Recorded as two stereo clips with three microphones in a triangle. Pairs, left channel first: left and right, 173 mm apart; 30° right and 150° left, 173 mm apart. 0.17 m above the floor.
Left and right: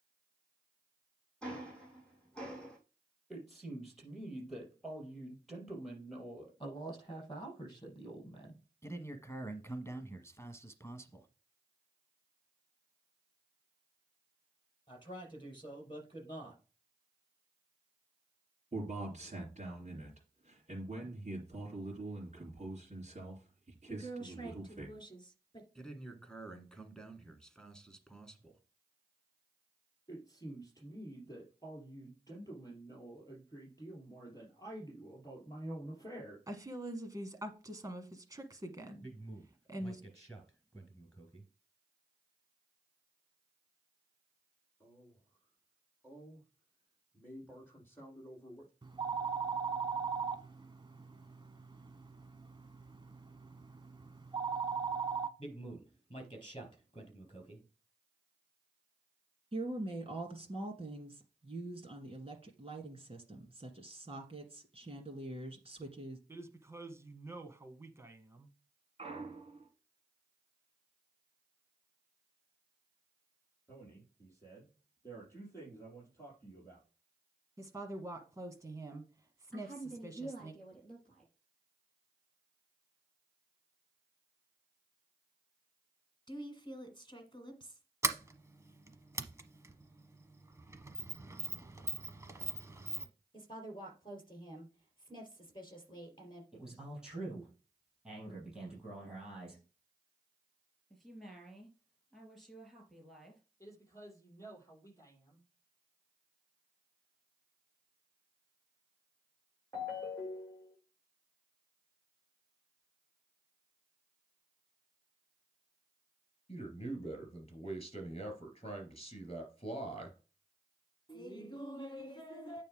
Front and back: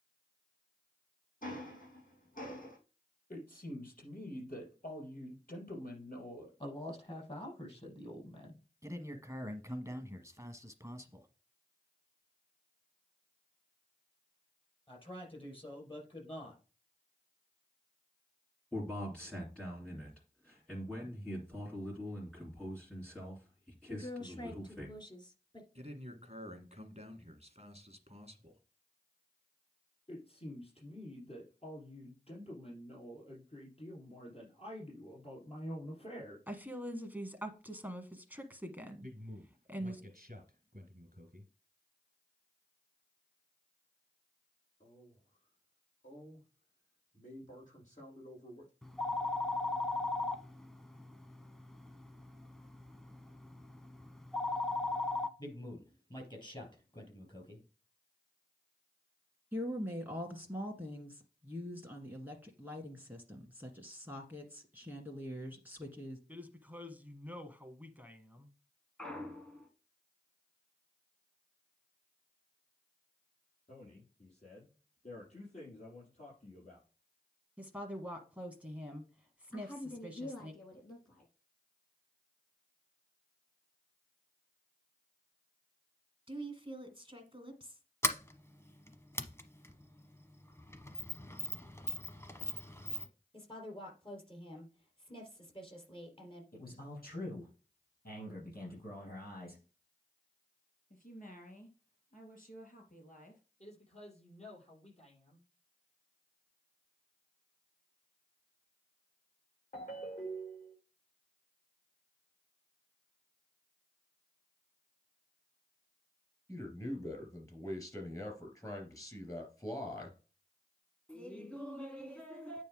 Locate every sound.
1.4 s ticking: 5° left, 3.5 m
3.3 s a man speaking: straight ahead, 4.5 m
6.6 s a man speaking: 25° left, 6 m
8.8 s a man speaking: 125° left, 1.1 m
14.9 s a man speaking: 25° left, 4.5 m
18.7 s a man speaking: 115° right, 2.5 m
23.9 s a woman speaking: 30° left, 2.5 m
25.8 s a man speaking: 175° left, 1.6 m
30.1 s a man speaking: 20° left, 3.5 m
36.5 s a woman speaking: 140° right, 1.2 m
39.0 s a man speaking: 175° left, 2.5 m
44.8 s a man speaking: 10° left, 7 m
48.8 s a phone ringing: 115° right, 0.6 m
55.4 s a man speaking: 30° left, 4 m
59.5 s a woman speaking: 135° right, 1.7 m
66.3 s a man speaking: 140° right, 1.1 m
69.0 s a clunk: 115° right, 1.5 m
73.7 s a man speaking: 15° left, 5 m
77.6 s a woman speaking: 135° right, 1.3 m
79.5 s a woman speaking: 5° left, 7 m
86.3 s a woman speaking: 125° left, 1.8 m
88.0 s a sliding door: 65° right, 0.9 m
93.3 s a woman speaking: 30° left, 3.5 m
96.5 s a man speaking: 5° right, 4.5 m
100.9 s a woman speaking: straight ahead, 3 m
103.6 s a man speaking: 20° left, 5 m
109.7 s a ringtone: 20° left, 5.5 m
116.5 s a man speaking: 40° left, 3 m
121.1 s laughter: 50° left, 1.6 m